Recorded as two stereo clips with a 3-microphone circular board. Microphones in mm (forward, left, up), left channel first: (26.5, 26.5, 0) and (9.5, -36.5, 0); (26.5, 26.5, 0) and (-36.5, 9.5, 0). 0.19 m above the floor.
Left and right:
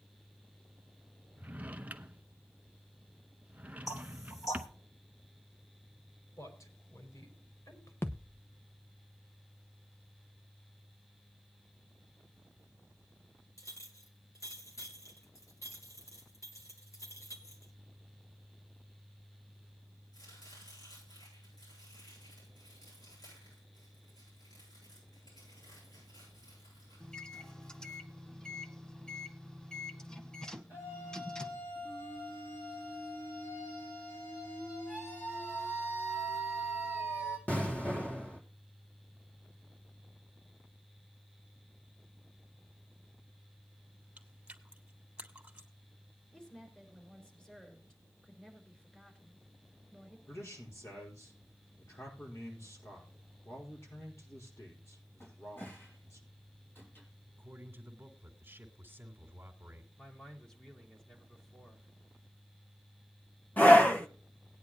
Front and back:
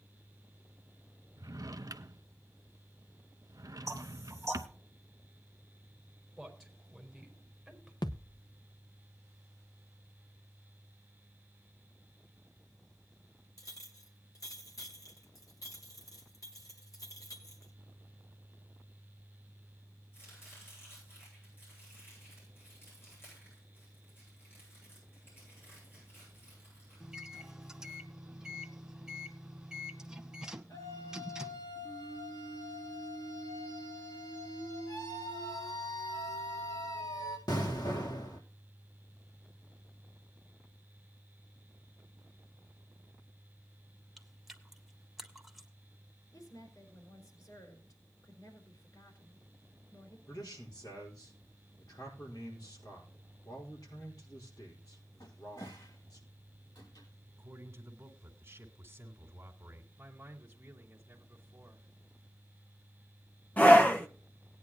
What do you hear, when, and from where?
1.4 s a drawer: 170° right, 0.7 m
3.9 s knocking: 100° left, 3 m
6.4 s a man speaking: 95° left, 4.5 m
8.0 s a thud: 20° left, 0.9 m
13.6 s a clink: 40° left, 2.5 m
20.1 s chopping: 70° left, 9.5 m
27.0 s a microwave: 130° left, 0.9 m
30.7 s a scream: 20° left, 8 m
37.5 s an explosion: 5° left, 3 m
44.2 s chewing: 70° right, 1.7 m
46.3 s a woman speaking: 5° right, 4 m
50.3 s a man speaking: 30° left, 5 m
55.2 s a cupboard door: 15° left, 4 m
57.4 s a man speaking: 140° right, 2.0 m
60.0 s a man speaking: 140° left, 1.6 m
63.6 s a scream: 45° left, 1.2 m